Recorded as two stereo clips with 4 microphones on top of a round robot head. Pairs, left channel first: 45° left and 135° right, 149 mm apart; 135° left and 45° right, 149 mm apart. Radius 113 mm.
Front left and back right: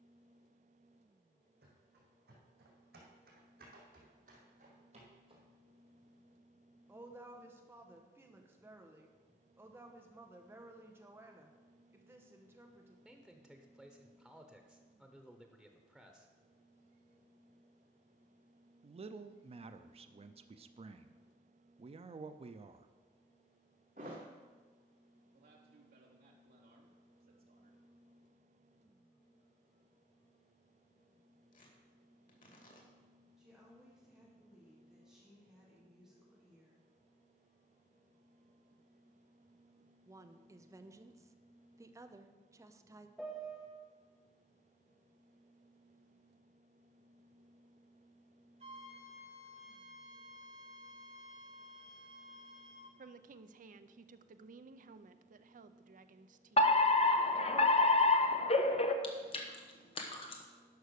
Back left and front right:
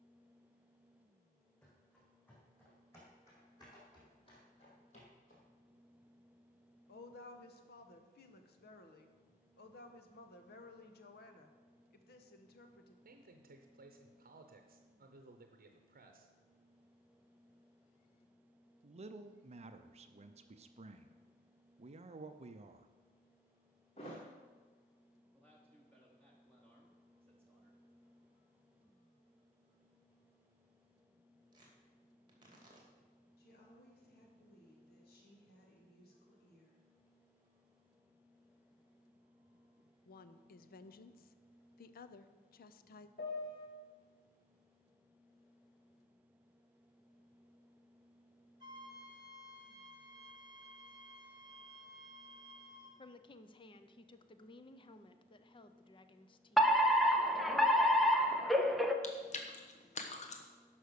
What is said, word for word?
O thou his father, Felix, verily, O thou his mother, verily, Joanna, if this interpreted... The same thing takes place in politics under the liberty of the press. Little matters whence we sprang. We are what we are. We'll have to battle the knife flat arm, said Stoddard. She always had believed that she had a musical ear. One is vengeance, the other chastisement. From the king's hand, he took the gleaming helmet that held the dragon's teeth.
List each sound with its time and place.
1.6 s running footsteps: 140° right, 4 m; by 5.5 s 165° left, 2 m
6.9 s a woman speaking: 150° left, 1.0 m
13.1 s a man speaking: 45° right, 0.8 m
18.8 s a man speaking: 90° right, 0.5 m
24.0 s a thud: 175° right, 1.5 m
25.3 s a man speaking: 140° right, 1.1 m
31.5 s tearing paper: 15° left, 2.5 m
33.4 s a woman speaking: 135° left, 2 m
40.0 s a woman speaking: 155° left, 0.6 m
43.2 s a piano: 135° left, 0.9 m
48.6 s a flute: 100° right, 0.8 m
53.0 s a woman speaking: 165° right, 0.6 m
56.6 s a fire alarm: 45° left, 1.0 m
59.0 s chewing: 95° left, 1.2 m